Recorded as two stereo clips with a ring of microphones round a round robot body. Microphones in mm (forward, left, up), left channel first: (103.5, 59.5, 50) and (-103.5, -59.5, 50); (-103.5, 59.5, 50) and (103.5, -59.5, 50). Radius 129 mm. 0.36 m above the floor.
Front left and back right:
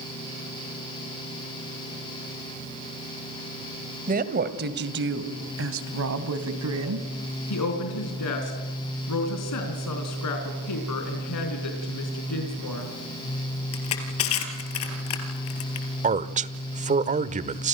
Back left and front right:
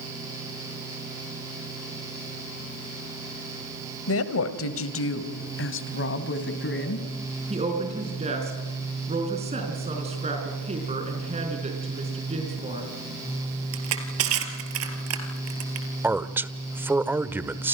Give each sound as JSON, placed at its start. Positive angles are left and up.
{"t": 4.1, "sound": "a woman speaking", "azimuth_deg": 155, "distance_m": 1.9}
{"t": 7.5, "sound": "a woman speaking", "azimuth_deg": 35, "distance_m": 4.0}
{"t": 13.7, "sound": "crushing", "azimuth_deg": 0, "distance_m": 3.0}
{"t": 16.0, "sound": "a man speaking", "azimuth_deg": -110, "distance_m": 1.1}